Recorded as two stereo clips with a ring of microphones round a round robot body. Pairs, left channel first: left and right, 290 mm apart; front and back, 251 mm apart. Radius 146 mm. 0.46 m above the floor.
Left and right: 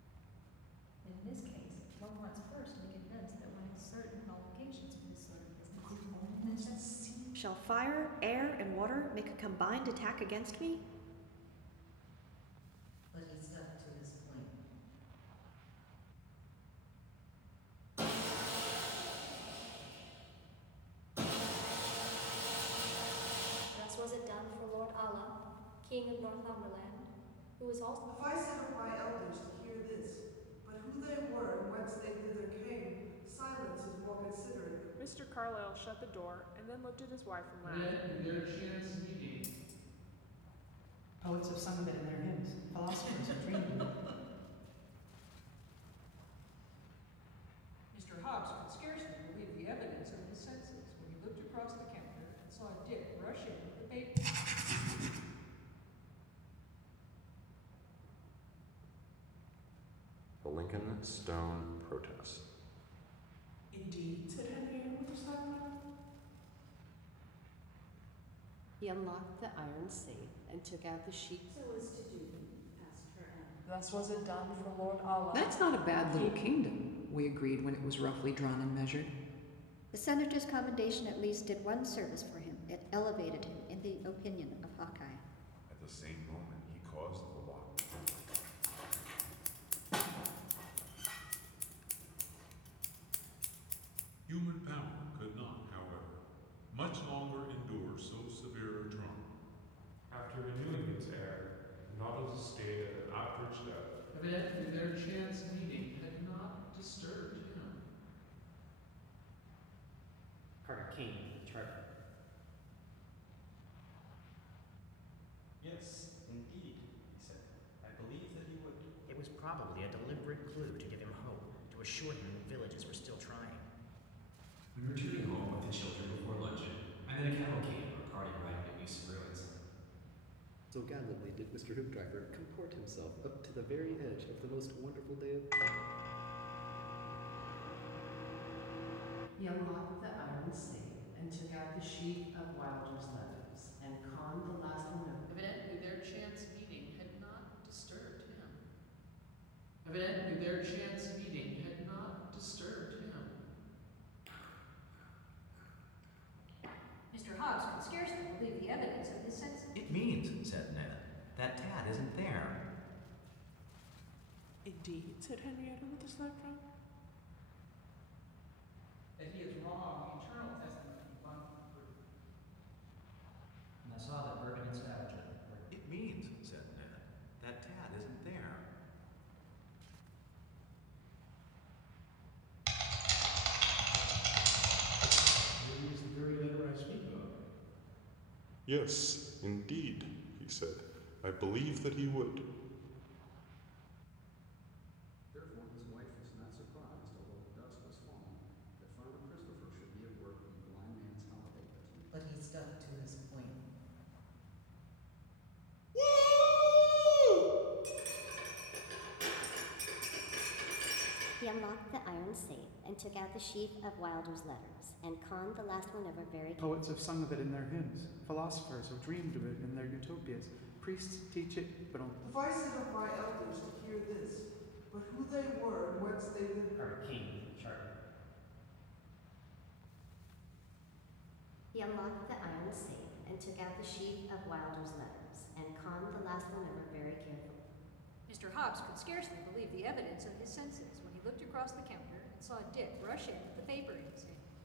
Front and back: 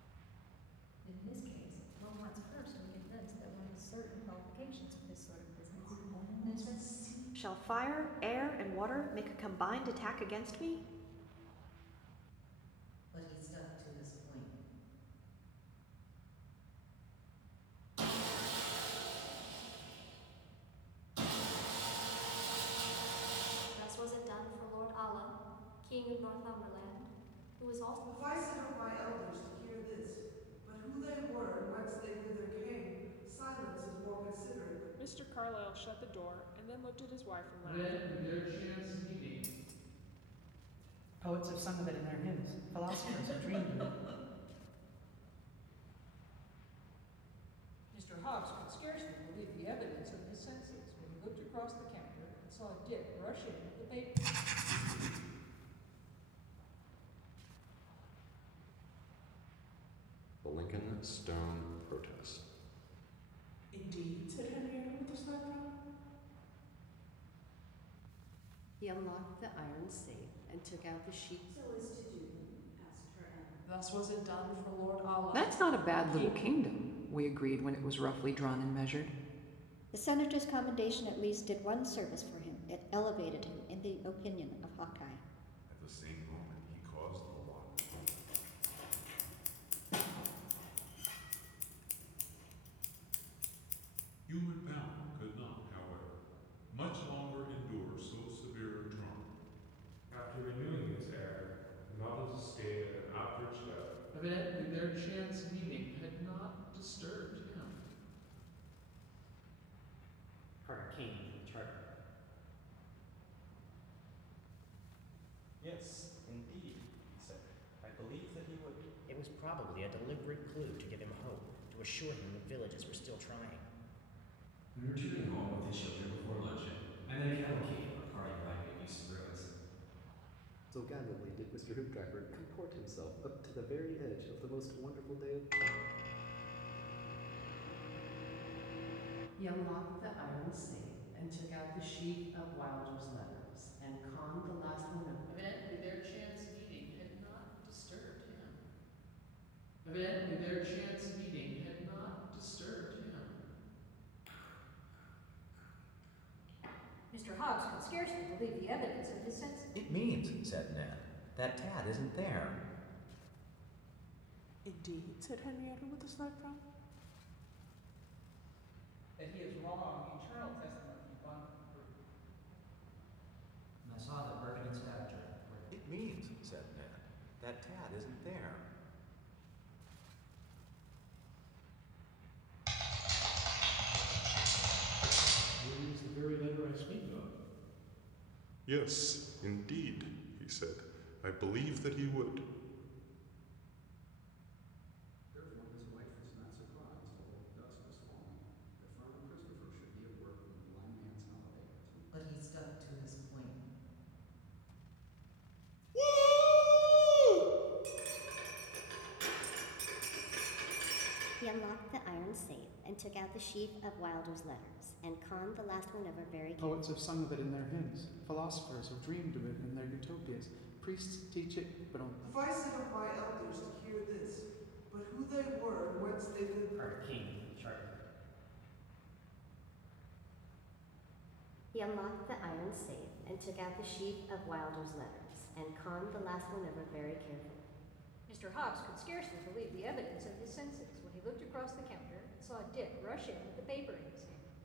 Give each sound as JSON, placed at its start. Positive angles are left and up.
{"t": 1.0, "sound": "a woman speaking", "azimuth_deg": -5, "distance_m": 3.5}
{"t": 5.7, "sound": "a woman speaking", "azimuth_deg": -65, "distance_m": 2.5}
{"t": 7.3, "sound": "a woman speaking", "azimuth_deg": -85, "distance_m": 0.8}
{"t": 13.1, "sound": "a woman speaking", "azimuth_deg": 45, "distance_m": 3.0}
{"t": 18.0, "sound": "sawing", "azimuth_deg": -170, "distance_m": 3.0}
{"t": 23.8, "sound": "a woman speaking", "azimuth_deg": -30, "distance_m": 1.6}
{"t": 28.1, "sound": "a woman speaking", "azimuth_deg": -120, "distance_m": 6.0}
{"t": 35.0, "sound": "a woman speaking", "azimuth_deg": 20, "distance_m": 0.8}
{"t": 37.6, "sound": "a woman speaking", "azimuth_deg": -75, "distance_m": 6.0}
{"t": 39.4, "sound": "scissors", "azimuth_deg": 75, "distance_m": 5.0}
{"t": 41.2, "sound": "a man speaking", "azimuth_deg": 100, "distance_m": 3.0}
{"t": 42.9, "sound": "a giggle", "azimuth_deg": -90, "distance_m": 2.0}
{"t": 47.9, "sound": "a woman speaking", "azimuth_deg": 70, "distance_m": 3.5}
{"t": 54.1, "sound": "writing", "azimuth_deg": -155, "distance_m": 1.0}
{"t": 60.4, "sound": "a man speaking", "azimuth_deg": -15, "distance_m": 1.1}
{"t": 63.7, "sound": "a woman speaking", "azimuth_deg": 50, "distance_m": 5.0}
{"t": 68.8, "sound": "a woman speaking", "azimuth_deg": -35, "distance_m": 0.8}
{"t": 71.5, "sound": "a woman speaking", "azimuth_deg": -145, "distance_m": 1.9}
{"t": 73.7, "sound": "a woman speaking", "azimuth_deg": 10, "distance_m": 1.9}
{"t": 75.3, "sound": "a woman speaking", "azimuth_deg": 80, "distance_m": 0.8}
{"t": 79.9, "sound": "a woman speaking", "azimuth_deg": 50, "distance_m": 0.9}
{"t": 85.7, "sound": "a man speaking", "azimuth_deg": 180, "distance_m": 2.5}
{"t": 87.8, "sound": "scissors", "azimuth_deg": 5, "distance_m": 0.8}
{"t": 94.3, "sound": "a man speaking", "azimuth_deg": -50, "distance_m": 2.0}
{"t": 100.1, "sound": "a man speaking", "azimuth_deg": -55, "distance_m": 4.5}
{"t": 104.1, "sound": "a woman speaking", "azimuth_deg": 100, "distance_m": 5.0}
{"t": 110.6, "sound": "a man speaking", "azimuth_deg": -50, "distance_m": 1.4}
{"t": 115.6, "sound": "a man speaking", "azimuth_deg": 100, "distance_m": 2.0}
{"t": 119.1, "sound": "a man speaking", "azimuth_deg": 55, "distance_m": 1.6}
{"t": 124.8, "sound": "a man speaking", "azimuth_deg": -70, "distance_m": 5.5}
{"t": 130.7, "sound": "a man speaking", "azimuth_deg": -70, "distance_m": 1.3}
{"t": 135.5, "sound": "a microwave", "azimuth_deg": 15, "distance_m": 0.6}
{"t": 139.4, "sound": "a woman speaking", "azimuth_deg": 45, "distance_m": 3.5}
{"t": 145.3, "sound": "a woman speaking", "azimuth_deg": -115, "distance_m": 3.0}
{"t": 149.8, "sound": "a woman speaking", "azimuth_deg": -55, "distance_m": 5.0}
{"t": 154.3, "sound": "chewing", "azimuth_deg": -25, "distance_m": 3.5}
{"t": 157.1, "sound": "a woman speaking", "azimuth_deg": 80, "distance_m": 4.5}
{"t": 159.8, "sound": "a man speaking", "azimuth_deg": 75, "distance_m": 1.6}
{"t": 164.7, "sound": "a woman speaking", "azimuth_deg": 65, "distance_m": 0.8}
{"t": 169.2, "sound": "a woman speaking", "azimuth_deg": 55, "distance_m": 3.0}
{"t": 173.8, "sound": "a man speaking", "azimuth_deg": -145, "distance_m": 4.5}
{"t": 175.7, "sound": "a man speaking", "azimuth_deg": 110, "distance_m": 1.8}
{"t": 182.7, "sound": "typing on a keyboard", "azimuth_deg": -100, "distance_m": 2.5}
{"t": 185.6, "sound": "a man speaking", "azimuth_deg": 110, "distance_m": 4.5}
{"t": 188.7, "sound": "a man speaking", "azimuth_deg": -150, "distance_m": 1.0}
{"t": 195.3, "sound": "a man speaking", "azimuth_deg": 180, "distance_m": 6.5}
{"t": 202.1, "sound": "a woman speaking", "azimuth_deg": -35, "distance_m": 1.8}
{"t": 205.9, "sound": "a shout", "azimuth_deg": 50, "distance_m": 1.4}
{"t": 207.8, "sound": "cutlery clinking", "azimuth_deg": -155, "distance_m": 4.0}
{"t": 211.4, "sound": "a woman speaking", "azimuth_deg": 35, "distance_m": 0.7}
{"t": 216.6, "sound": "a man speaking", "azimuth_deg": 25, "distance_m": 1.1}
{"t": 222.2, "sound": "a woman speaking", "azimuth_deg": 165, "distance_m": 4.5}
{"t": 226.7, "sound": "a man speaking", "azimuth_deg": 150, "distance_m": 2.5}
{"t": 231.7, "sound": "a woman speaking", "azimuth_deg": 85, "distance_m": 1.3}
{"t": 238.3, "sound": "a woman speaking", "azimuth_deg": -85, "distance_m": 1.2}